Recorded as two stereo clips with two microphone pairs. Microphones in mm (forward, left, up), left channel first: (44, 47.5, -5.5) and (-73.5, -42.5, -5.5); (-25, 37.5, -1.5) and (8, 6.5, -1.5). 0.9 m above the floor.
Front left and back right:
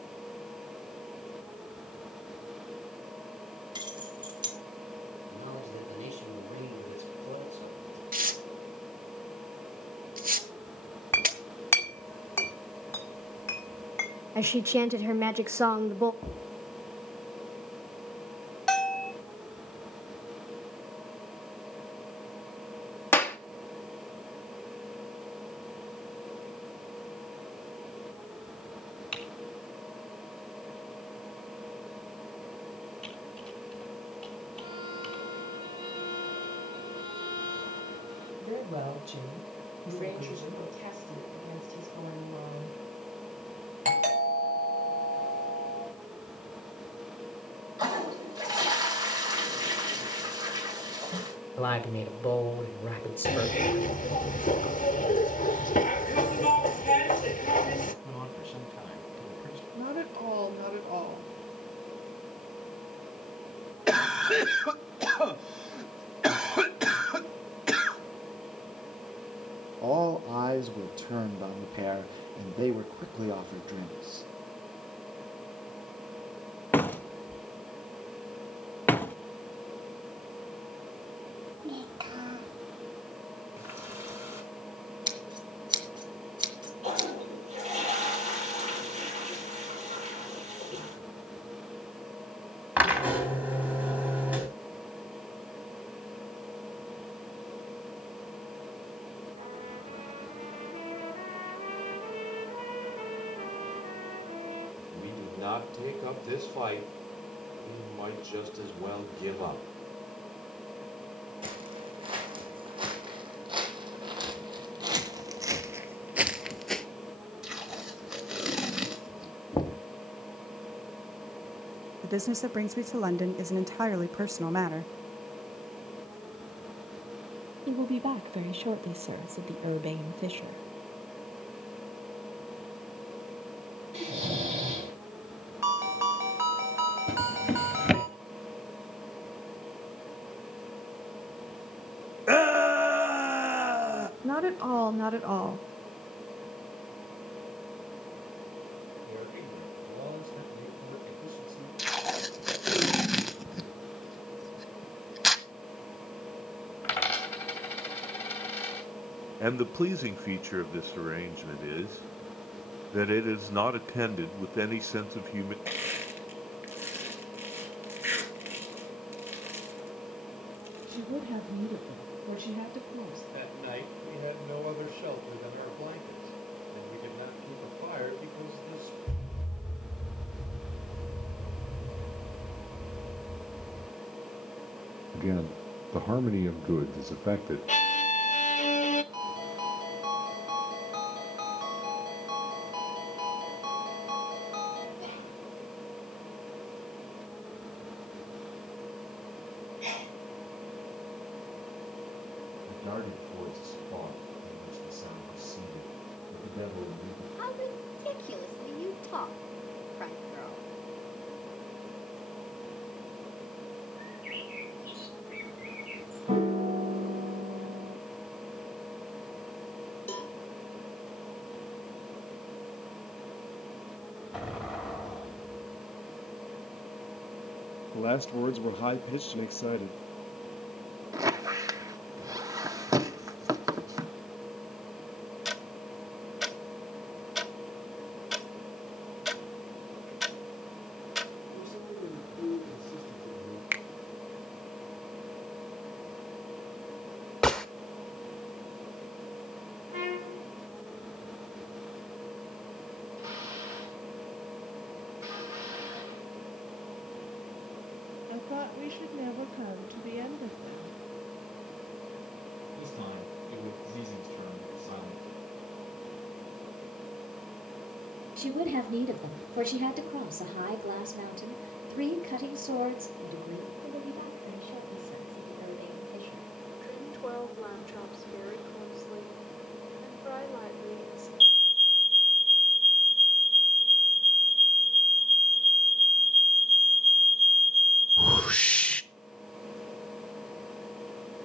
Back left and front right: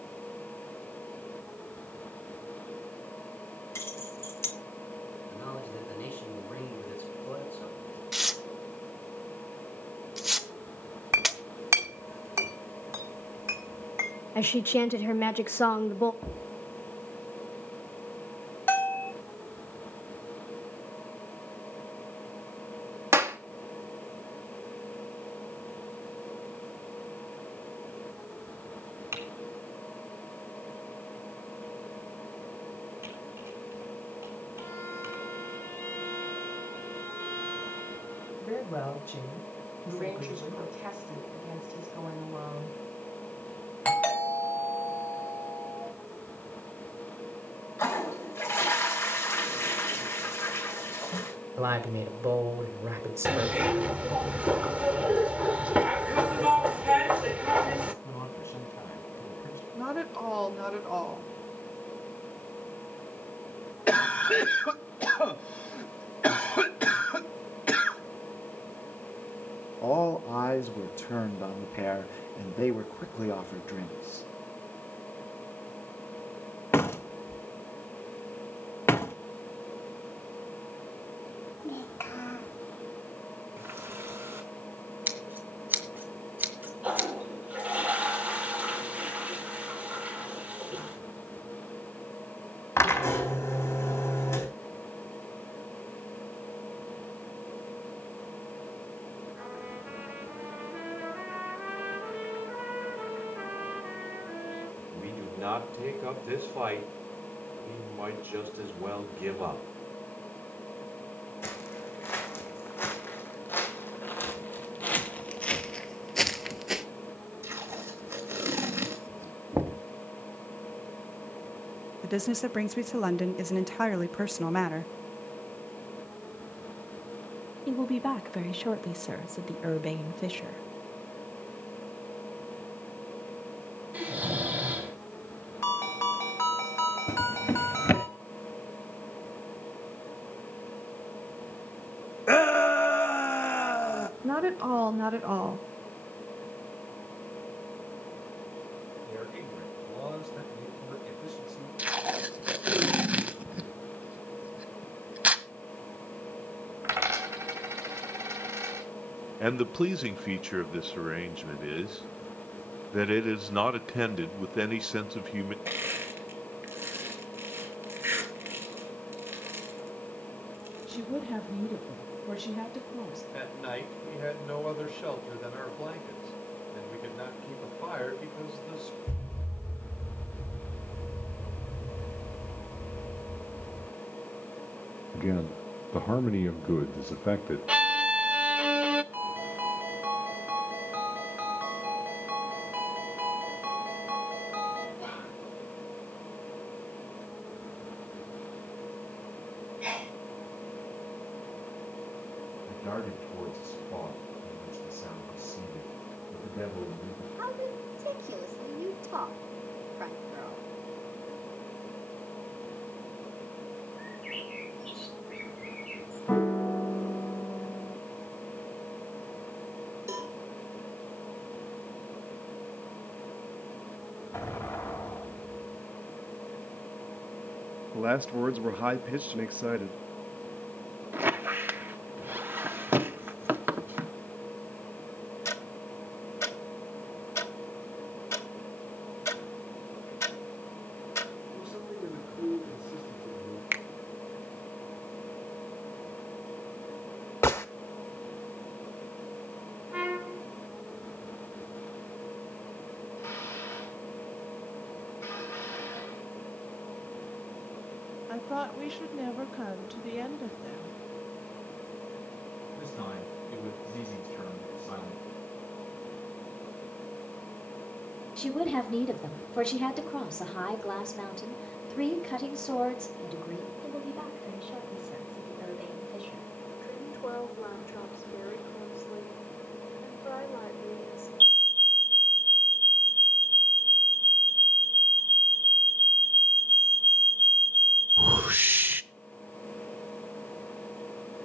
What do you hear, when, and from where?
3.8 s keys jangling: 160° left, 1.4 m
5.3 s a man speaking: straight behind, 9 m
8.1 s tearing paper: 130° right, 1.3 m
11.1 s a clink: 35° right, 1.9 m
14.3 s a woman speaking: 150° left, 1.0 m
16.2 s a thud: 155° left, 3.5 m
18.7 s a bell: 125° left, 0.7 m
23.1 s a clap: 35° right, 1.3 m
29.1 s typing on a keyboard: 45° right, 3 m
34.6 s a violin: 160° left, 2.5 m
38.4 s a woman speaking: 175° left, 4.5 m
39.9 s a woman speaking: 110° right, 7 m
43.9 s a doorbell: 170° right, 5.5 m
47.8 s a toilet flushing: 155° left, 2.5 m
51.6 s a man speaking: 40° right, 2.5 m
53.2 s a zipper: 15° left, 1.0 m
58.0 s a man speaking: 125° left, 5.5 m
59.8 s a woman speaking: 130° right, 1.9 m
63.9 s a cough: 135° left, 1.1 m
69.8 s a man speaking: 160° left, 1.7 m
76.7 s a door slam: 115° left, 0.7 m
81.6 s a child speaking: 160° left, 1.6 m
83.6 s a running tap: 70° right, 5 m
85.1 s scissors: 85° right, 1.9 m
86.8 s a toilet flushing: 105° right, 8.5 m
92.8 s a drill: 140° left, 3.5 m
99.3 s a trumpet: 105° right, 8 m
104.8 s a man speaking: 80° right, 3.5 m
111.4 s footsteps: 165° left, 3 m; by 116.9 s 30° right, 0.9 m
117.4 s tape being pulled: 55° right, 2.5 m
119.5 s knocking: 25° right, 0.9 m
122.0 s a woman speaking: 145° right, 0.6 m
127.7 s a woman speaking: 150° right, 0.9 m
133.9 s snoring: 100° right, 7.5 m
135.6 s a ringtone: 145° left, 1.8 m
137.1 s a drawer: 130° left, 1.5 m
142.3 s a shout: 145° left, 1.4 m
144.2 s a woman speaking: 75° right, 0.8 m
149.1 s a man speaking: 125° right, 6.5 m
151.8 s tape being pulled: 55° right, 0.8 m
156.8 s a dropped coin: 35° right, 2.5 m
159.4 s a man speaking: 100° right, 0.7 m
165.7 s crushing: 70° right, 3 m
170.9 s a woman speaking: 135° right, 1.9 m
173.3 s a man speaking: 155° right, 4 m
179.1 s an explosion: 110° left, 2 m
185.1 s a man speaking: 160° left, 0.7 m
187.7 s a violin: 20° left, 0.6 m
189.1 s a ringtone: 80° right, 4 m
195.0 s whispering: 175° right, 8.5 m
199.8 s a sneeze: 105° right, 4 m
202.7 s a man speaking: 170° left, 5.5 m
207.4 s a woman speaking: 40° right, 1.6 m
214.0 s a bird: 145° right, 5.5 m
216.3 s a piano: 175° left, 3 m
220.1 s a cowbell: 40° right, 2.5 m
224.3 s an explosion: 130° left, 2.5 m
227.9 s a man speaking: 5° left, 0.7 m
231.1 s a squeak: 80° right, 0.6 m
235.4 s ticking: 130° left, 1.0 m
241.5 s a man speaking: 110° right, 7.5 m
243.7 s a finger snap: 70° right, 0.7 m
247.4 s a gunshot: 125° left, 1.1 m
249.9 s a trumpet: 110° right, 7 m
253.2 s dishes clattering: 150° left, 5.5 m
258.3 s a woman speaking: 130° right, 1.0 m
262.8 s a man speaking: 170° left, 8 m
268.4 s a woman speaking: 155° right, 3 m
273.8 s a woman speaking: 115° right, 5 m
276.8 s a woman speaking: 130° left, 3.5 m
281.4 s a fire alarm: 130° left, 1.9 m
288.2 s a whoosh: 40° right, 0.5 m